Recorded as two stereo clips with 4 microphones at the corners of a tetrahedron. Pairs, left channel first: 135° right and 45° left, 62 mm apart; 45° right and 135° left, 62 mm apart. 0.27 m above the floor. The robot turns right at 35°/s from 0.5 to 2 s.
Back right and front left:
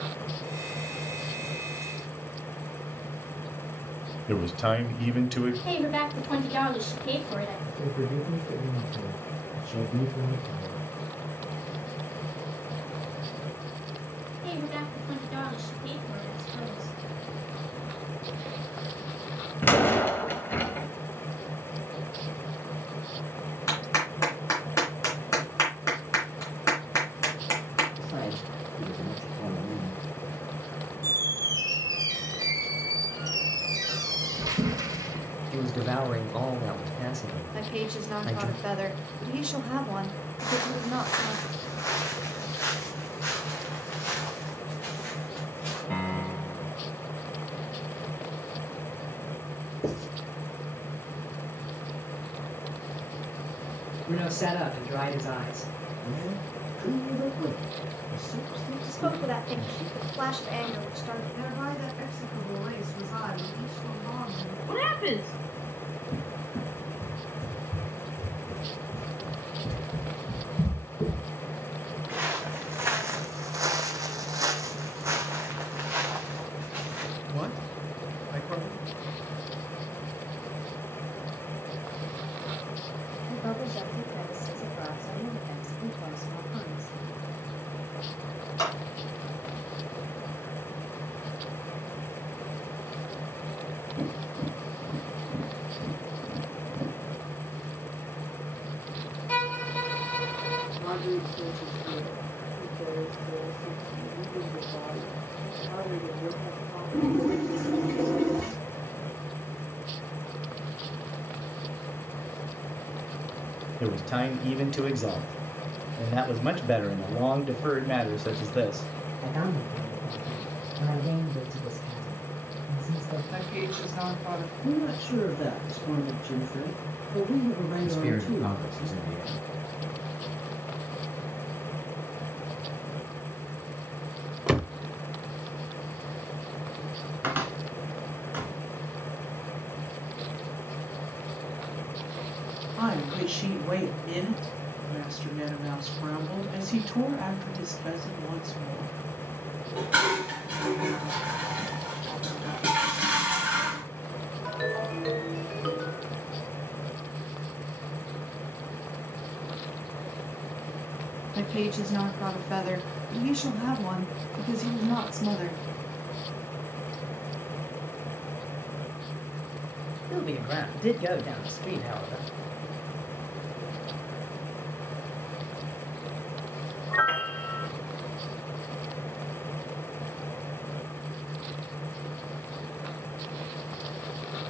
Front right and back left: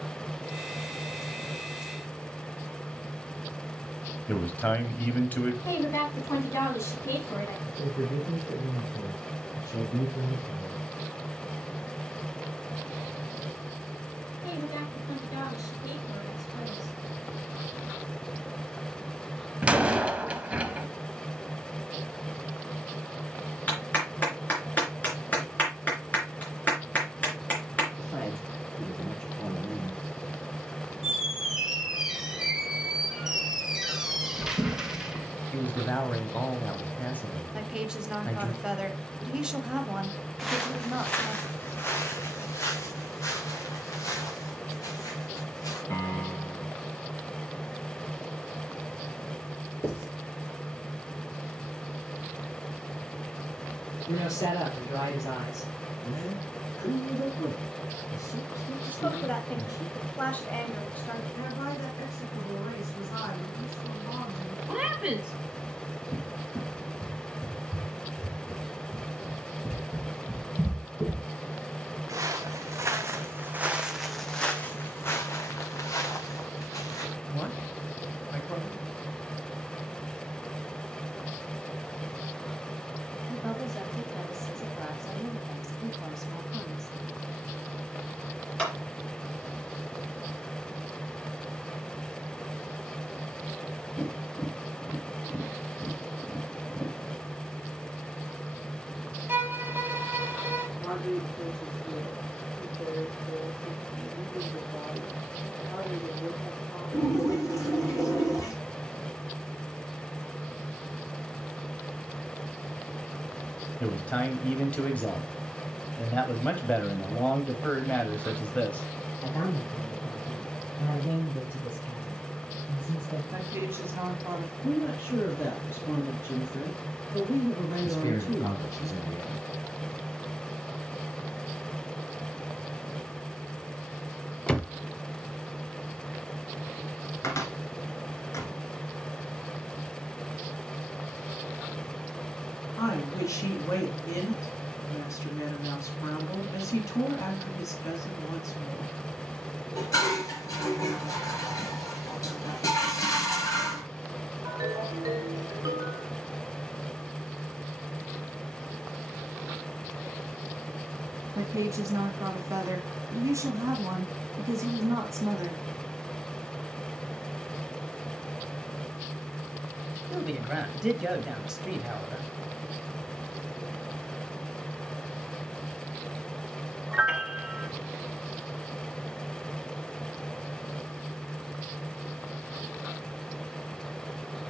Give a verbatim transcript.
There was time even to it. Hey, we're back to twenty dollars. You paid for it. If the difference that we incur shall be for the power. Hey, we're back to twenty dollars. You paid for it. Devouring all that was passing him. My cage is not caught a feather, but you shall have one, because it is not so much. Bruno sat up and dried his eyes. Man, couldn't live up with it. She spoke for that thing, with a flash of anger which started. Thereby that execrable race was I, released from bonds. What happens? What? I cried. The bubbles up through crevices of rocks on riverbanks and form small ponds. Marguerite clears his throat. He bears gases, he leaves the body. He's uttered and would have fallen. There was time even to exult, and that was much better in a long-deferred matter such as this. I found him, Father Patrick, when I gained the to this chasm. And since then... My cage is not caught. We're not sure of that, despondent Ginfred, but we have a right on too. The spirit of progress is in the air. Wait, she, wait a minute, Master Meadowmouse grumbled as he tore after his cousin once more. My cage has not caught a feather, but he shall have one, because he was not smothered. Sylvia Grant did go down the street, however.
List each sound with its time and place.
4.3 s a man speaking: 50° right, 1.0 m
5.6 s a woman speaking: 70° right, 2 m
7.7 s a man speaking: 85° right, 3 m
14.4 s a woman speaking: 45° right, 3 m
19.6 s a door slam: 170° right, 0.8 m
23.7 s a clap: 105° right, 3.5 m
28.0 s a man speaking: 110° right, 4.5 m
31.0 s a squeak: 55° left, 0.7 m
35.5 s a man speaking: 45° right, 1.1 m
37.5 s a woman speaking: 85° left, 0.9 m
40.4 s footsteps: 135° right, 1.0 m; by 45.8 s 70° right, 4 m
45.9 s a piano: 75° right, 1.8 m
49.8 s writing: 105° right, 4.5 m
54.1 s a man speaking: 75° right, 4.5 m
56.0 s a man speaking: 35° right, 2.5 m
58.9 s a woman speaking: 20° right, 1.3 m
61.3 s a woman speaking: 65° right, 3.5 m
64.7 s a woman speaking: 160° right, 1.2 m
66.1 s a cupboard door: 125° right, 2.5 m
72.1 s footsteps: 110° left, 1.5 m; by 77.1 s 20° right, 2 m
77.3 s a man speaking: 30° right, 1.0 m
83.3 s a woman speaking: 125° right, 1.4 m
88.6 s a clap: 115° right, 3 m
94.0 s tapping: 10° right, 1.9 m
99.3 s a violin: 175° left, 1.1 m
100.8 s a woman speaking: 100° right, 4.5 m
106.9 s a splash: 75° right, 5 m
113.8 s a man speaking: 60° right, 1.0 m
119.2 s a man speaking: 10° left, 1.4 m
123.3 s a woman speaking: 105° left, 1.7 m
124.6 s a woman speaking: 95° right, 4 m
127.8 s a man speaking: 60° right, 3.5 m
134.5 s a door slam: straight ahead, 0.6 m
137.2 s a cupboard door: 10° right, 1.3 m
142.8 s a woman speaking: 25° right, 2.5 m
149.8 s dishes clattering: 20° right, 2.5 m
154.4 s a ringtone: 140° left, 1.7 m
161.3 s a woman speaking: 150° left, 1.9 m
170.1 s a man speaking: 160° right, 1.1 m
176.9 s a piano: 160° right, 0.5 m